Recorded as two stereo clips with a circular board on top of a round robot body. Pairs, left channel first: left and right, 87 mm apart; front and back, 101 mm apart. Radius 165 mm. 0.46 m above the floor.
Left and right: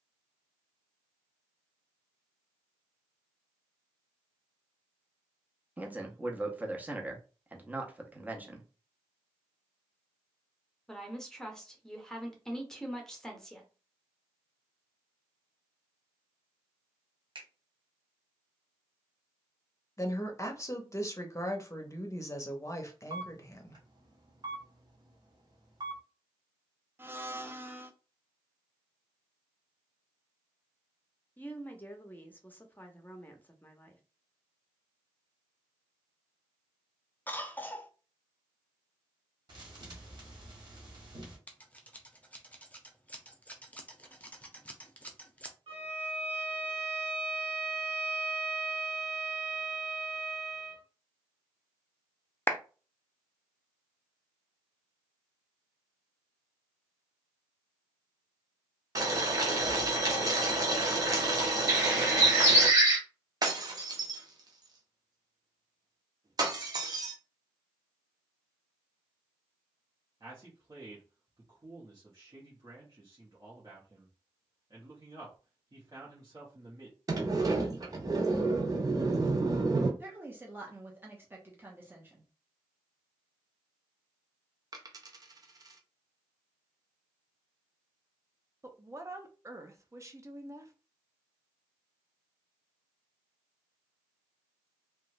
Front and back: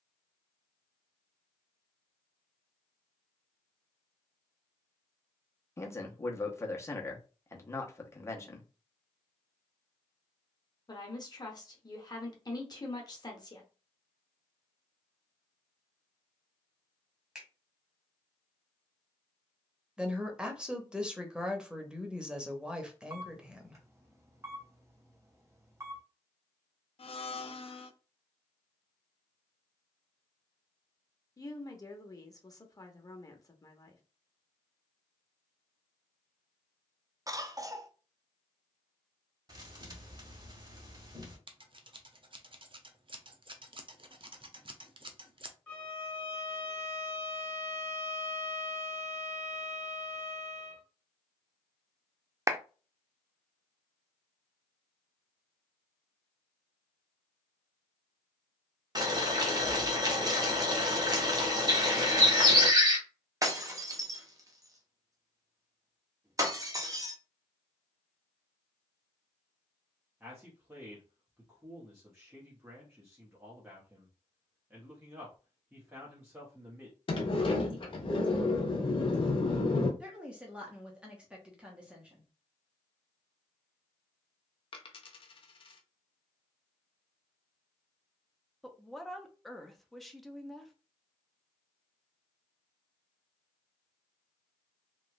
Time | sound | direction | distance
5.8 | a man speaking | 35° right | 1.0 m
10.9 | a woman speaking | 10° left | 1.2 m
17.4 | a finger snap | 100° right | 1.6 m
20.0 | a woman speaking | 105° left | 0.8 m
23.1 | a camera shutter | 120° right | 1.2 m
27.0 | a blender | 25° right | 0.6 m
31.4 | a woman speaking | 30° left | 0.9 m
37.3 | a cough | 145° left | 0.8 m
39.5 | a thud | 130° right | 1.8 m
41.5 | scissors | 160° left | 0.8 m
45.7 | a violin | 80° right | 1.1 m
52.5 | a clap | 140° left | 0.6 m
59.0 | boiling | 135° right | 1.1 m
61.7 | a bird | 140° right | 2 m
63.4 | breaking glass | 125° right | 0.9 m
70.2 | a man speaking | 120° right | 1.3 m
77.1 | a sliding door | 40° right | 0.8 m
80.0 | a woman speaking | 115° right | 1.1 m
84.7 | a dropped coin | 40° right | 0.5 m
88.6 | a woman speaking | 90° right | 0.9 m